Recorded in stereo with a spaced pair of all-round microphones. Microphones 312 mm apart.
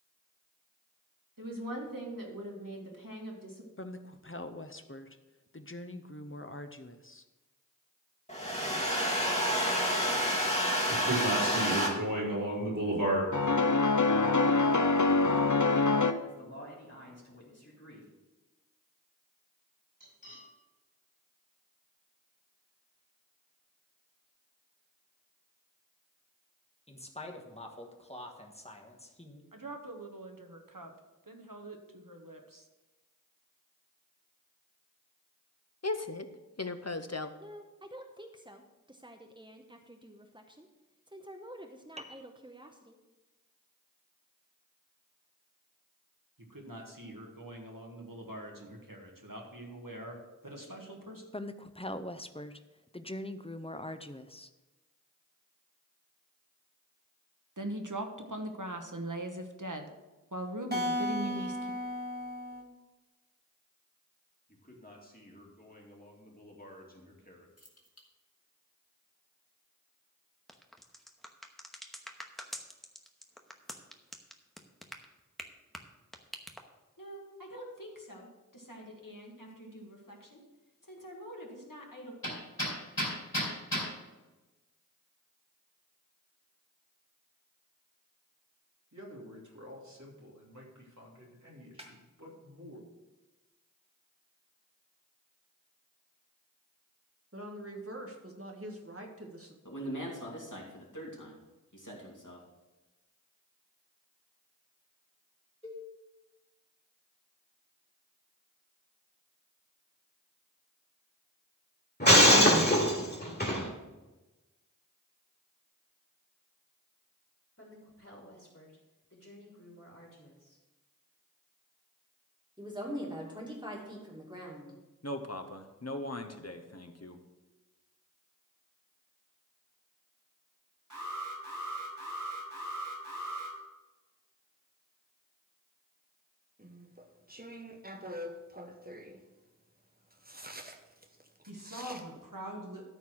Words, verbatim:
There was one thing that would have made the pang of disappointment. From the Qu'Appelle westward, the journey grew more arduous. I could not see her going along the boulevard. Has the law any eyes to witness your grief? In spite of muffled cloth and silence, he... I dropped a little into her cup, then held it to her lips. Is it? Interposed Elle. No, I don't think so, decided Anne after due reflection, since our motive is not idle curiosity. You could not see her going along the boulevards in her carriage without being aware that a special person... From the Qu'Appelle westward, the journey grew more arduous. Then he dropped upon the grass and lay as if dead, while Reuben, bidding Eunice keep... You could not see her going along the boulevards in her carriage. No, I don't think so, decided Anne after due reflection, since our motive is not idle... The other words were all simple and might be found in any issue, but more. But on the reverse, was not his right to the... But when the man saw this sight for the third time, he said to himself, From the Qu'Appelle westward, the journey grew more arduous. He was only about twenty-five feet from the ground. No, Papa. No wine today, thank you. Chewing apple part three. He saw her proud lip.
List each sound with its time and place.
1.4 s a woman speaking: 85° right, 2.5 m
3.8 s a woman speaking: 40° left (ahead or behind), 0.7 m
8.3 s a hair dryer: 20° left (ahead or behind), 1.9 m
10.9 s a man speaking: 80° right, 5 m
13.3 s a piano: 65° left (ahead or behind), 0.6 m
16.2 s a man speaking: 45° left (ahead or behind), 3 m
20.0 s cutlery clinking: 75° right (ahead or behind), 5.5 m
26.9 s a man speaking: 20° left (ahead or behind), 1.3 m
29.5 s a woman speaking: 85° right, 1.2 m
35.8 s a woman speaking: 50° left (ahead or behind), 0.7 m
37.4 s a woman speaking: 15° right (ahead or behind), 0.7 m
42.0 s a piano: 20° right (ahead or behind), 0.5 m
46.4 s a man speaking: 85° right, 1.8 m
51.3 s a woman speaking: 20° left (ahead or behind), 0.6 m
57.6 s a woman speaking: 65° right (ahead or behind), 1.1 m
60.7 s a guitar: 30° right (ahead or behind), 1.9 m
64.5 s a man speaking: 25° left (ahead or behind), 2.5 m
67.6 s keys jangling: 50° left (ahead or behind), 1.7 m
70.5 s a crack: centre (ahead or behind), 0.9 m
77.0 s a woman speaking: 75° left (ahead or behind), 2 m
82.2 s hammering: 75° left (ahead or behind), 4 m
88.9 s a man speaking: 60° right (ahead or behind), 3 m
91.8 s a snare drum: 20° right (ahead or behind), 1.9 m
97.3 s a woman speaking: 45° right (ahead or behind), 1.6 m
99.7 s a man speaking: 65° left (ahead or behind), 3 m
105.6 s a cowbell: 15° left (ahead or behind), 2 m
112.0 s breaking glass: 30° left (ahead or behind), 1.7 m
117.6 s a woman speaking: 50° left (ahead or behind), 3 m
122.6 s a woman speaking: 15° right (ahead or behind), 2.5 m
125.0 s a man speaking: 50° left (ahead or behind), 0.9 m
130.9 s an alarm: 65° right (ahead or behind), 4.5 m
136.6 s chewing: 30° right (ahead or behind), 0.8 m
141.5 s a woman speaking: 80° right, 1.5 m